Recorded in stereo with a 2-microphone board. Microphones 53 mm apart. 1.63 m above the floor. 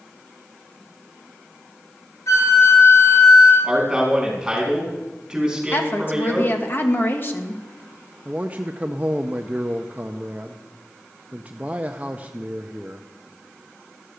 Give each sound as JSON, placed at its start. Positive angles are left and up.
{"t": 2.3, "sound": "a flute", "side_deg": 75, "distance_m": 4.0}
{"t": 3.6, "sound": "a man speaking", "side_deg": -10, "distance_m": 4.0}
{"t": 5.7, "sound": "a woman speaking", "side_deg": 45, "distance_m": 1.3}
{"t": 8.2, "sound": "a man speaking", "side_deg": -25, "distance_m": 0.5}